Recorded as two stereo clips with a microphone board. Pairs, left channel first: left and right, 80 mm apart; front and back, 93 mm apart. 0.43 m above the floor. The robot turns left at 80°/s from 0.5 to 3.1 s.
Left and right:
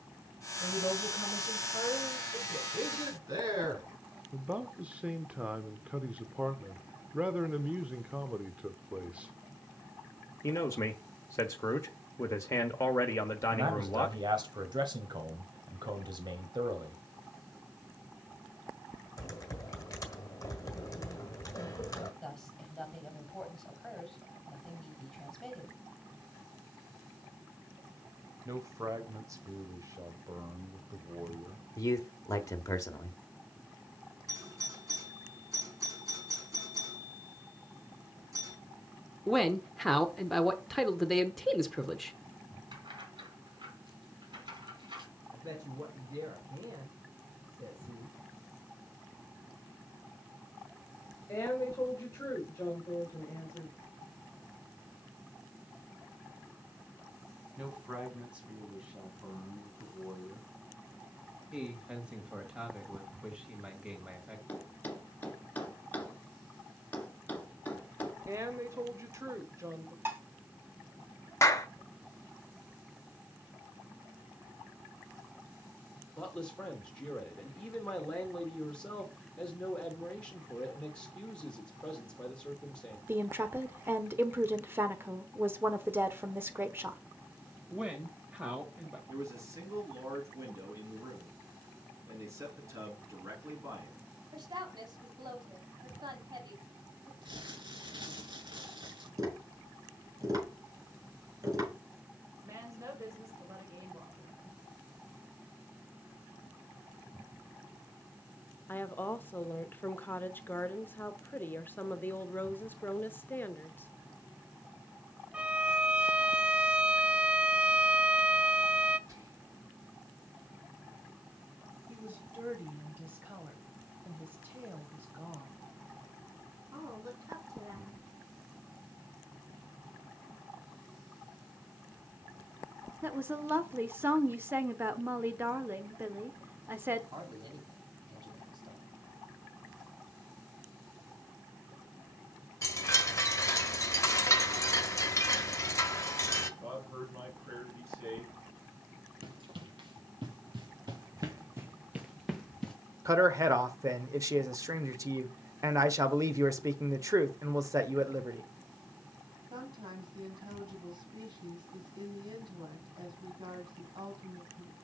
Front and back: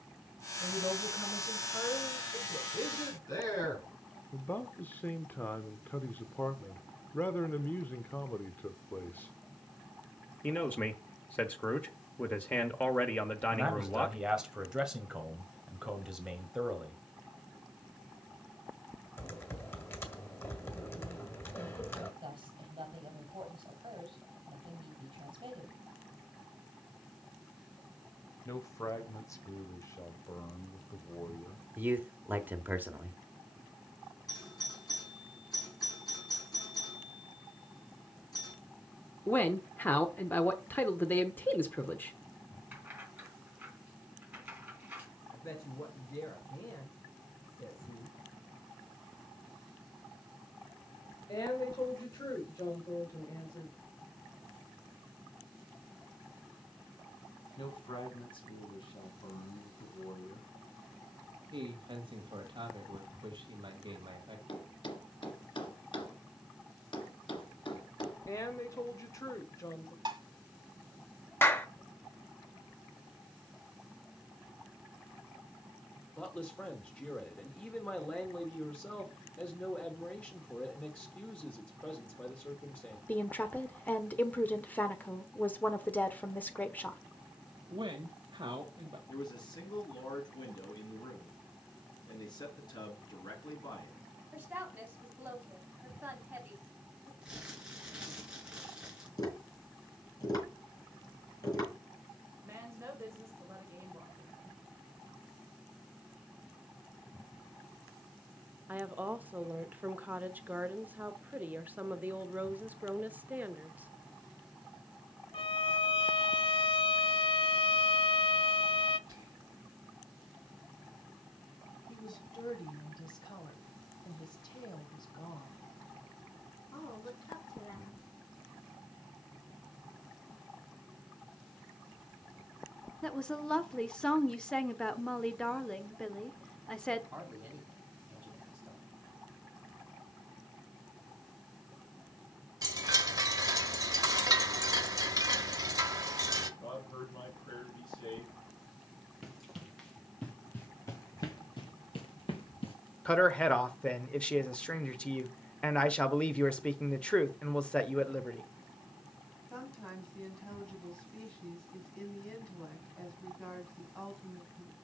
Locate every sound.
0.6 s a woman speaking: 165° left, 5.5 m; by 2.6 s 5° left, 5.5 m
2.7 s a man speaking: 20° right, 5.5 m; by 3.9 s 50° right, 5.5 m
4.3 s a man speaking: 35° right, 0.8 m
10.4 s a man speaking: 60° left, 1.0 m
13.5 s a man speaking: 100° right, 1.7 m
19.2 s typing on a keyboard: 55° left, 1.7 m
22.2 s a woman speaking: 175° left, 2.5 m
28.4 s a man speaking: 50° right, 1.5 m
31.8 s a man speaking: 120° left, 1.0 m
34.3 s a doorbell: 45° right, 6 m
39.3 s a man speaking: 5° left, 0.8 m
42.7 s keys jangling: 105° right, 3.5 m
45.3 s a man speaking: 45° right, 4 m
51.3 s a woman speaking: 35° left, 2 m
57.6 s a man speaking: 15° right, 3.5 m
61.5 s a man speaking: 165° right, 1.7 m
64.5 s a thud: 20° left, 2.0 m
68.3 s a woman speaking: 45° right, 1.6 m
70.0 s dishes clattering: 150° right, 1.7 m
71.4 s a clap: 55° left, 1.0 m
76.2 s a man speaking: 40° left, 1.4 m
83.1 s a woman speaking: 55° right, 1.1 m
87.7 s a man speaking: 160° right, 1.6 m
89.1 s a man speaking: 40° right, 5.5 m
94.3 s a woman speaking: 110° right, 3 m
97.2 s crumpling: 100° right, 3 m
99.2 s tapping: 45° right, 5.5 m
102.4 s a woman speaking: 125° right, 2.0 m
108.7 s a woman speaking: 125° left, 0.8 m
115.3 s a violin: 15° right, 0.5 m
119.1 s whispering: 120° right, 2.5 m
121.9 s a woman speaking: 25° right, 2 m
126.7 s a woman speaking: 40° right, 5 m
133.0 s a woman speaking: 70° right, 0.9 m
137.1 s a man speaking: 105° right, 3.5 m
142.6 s a chime: 140° left, 0.9 m
146.6 s a man speaking: 35° right, 3.5 m
149.2 s running footsteps: 90° right, 3.5 m; by 152.8 s 10° left, 2 m
153.1 s a man speaking: 70° right, 1.0 m
159.5 s a woman speaking: 80° right, 4 m